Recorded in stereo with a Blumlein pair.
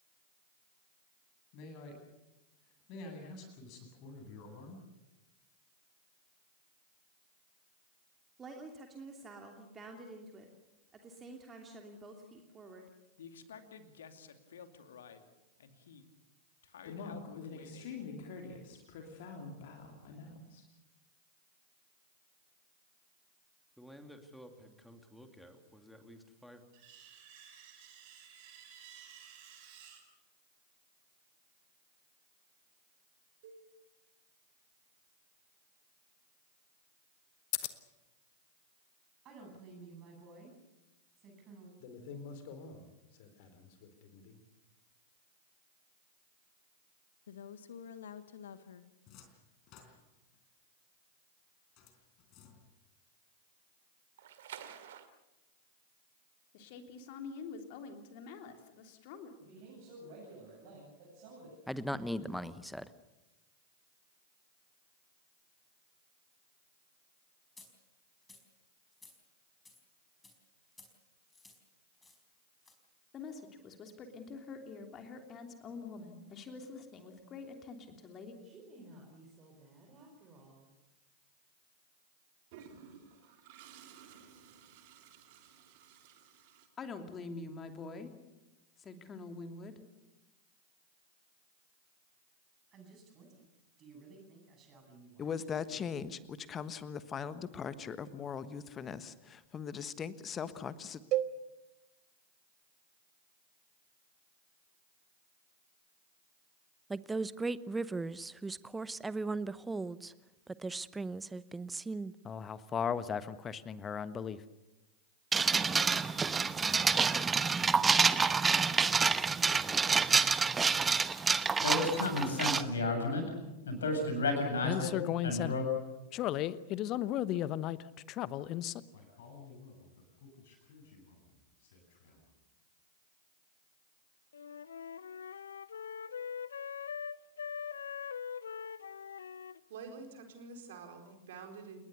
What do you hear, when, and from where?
1.5 s a man speaking: 40° left, 8.5 m
8.4 s a woman speaking: 20° right, 3 m
13.2 s a man speaking: 65° left, 2.5 m
16.9 s a woman speaking: 55° left, 3.5 m
23.8 s a man speaking: straight ahead, 3 m
26.7 s cutlery clinking: 50° right, 6 m
33.4 s a cowbell: 55° right, 4.5 m
37.5 s scissors: 50° left, 1.4 m
39.2 s a woman speaking: 35° right, 8 m
41.8 s a man speaking: 50° left, 4.5 m
47.3 s a woman speaking: 65° left, 1.6 m
49.1 s a cupboard door: 40° left, 4 m
54.2 s a splash: 60° right, 1.9 m
56.5 s a woman speaking: 50° left, 3 m
59.4 s a man speaking: 50° right, 9 m
61.7 s a man speaking: straight ahead, 1.2 m
67.6 s a dropped coin: 10° left, 5 m
73.1 s a woman speaking: 30° left, 3 m
78.4 s a woman speaking: 30° right, 5.5 m
82.5 s a toilet flushing: 50° right, 3 m
86.8 s a woman speaking: 25° left, 3 m
92.7 s a man speaking: 30° right, 8.5 m
95.2 s a woman speaking: 25° left, 1.4 m
101.1 s a cowbell: 40° right, 1.1 m
106.9 s a woman speaking: 10° right, 0.8 m
112.2 s a man speaking: 25° left, 1.2 m
115.3 s dripping: 15° right, 1.0 m
121.6 s a man speaking: 70° left, 8 m
124.6 s a man speaking: 35° left, 1.0 m
128.9 s a man speaking: 55° left, 8.5 m
134.3 s a flute: 70° left, 0.6 m
139.7 s a woman speaking: 60° right, 4.5 m